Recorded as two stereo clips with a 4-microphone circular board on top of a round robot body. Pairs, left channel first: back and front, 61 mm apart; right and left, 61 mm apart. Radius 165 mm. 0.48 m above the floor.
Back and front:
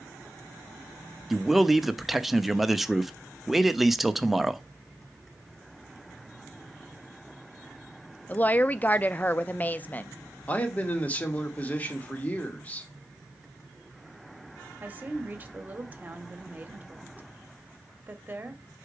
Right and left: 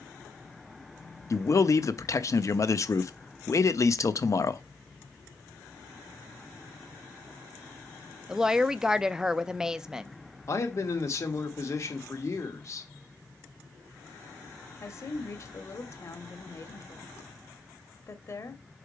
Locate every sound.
1.3 s a man speaking: 85° right, 1.0 m
8.3 s a woman speaking: 160° left, 0.7 m
10.5 s a man speaking: 120° right, 2 m
14.8 s a woman speaking: 60° right, 1.8 m